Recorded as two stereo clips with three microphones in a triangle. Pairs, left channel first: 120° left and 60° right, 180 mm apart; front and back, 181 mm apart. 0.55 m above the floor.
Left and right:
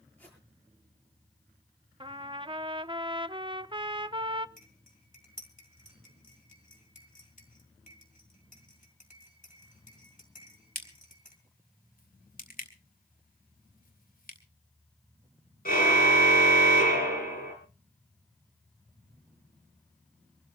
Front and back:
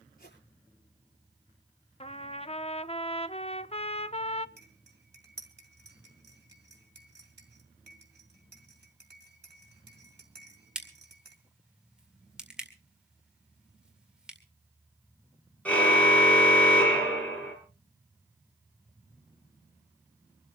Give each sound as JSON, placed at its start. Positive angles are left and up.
{"t": 0.2, "sound": "a whoosh", "azimuth_deg": 40, "distance_m": 8.5}
{"t": 2.0, "sound": "a trumpet", "azimuth_deg": -20, "distance_m": 0.5}
{"t": 4.6, "sound": "cutlery clinking", "azimuth_deg": 160, "distance_m": 2.5}
{"t": 10.8, "sound": "a crack", "azimuth_deg": 95, "distance_m": 2.0}
{"t": 15.7, "sound": "a car horn", "azimuth_deg": 80, "distance_m": 4.0}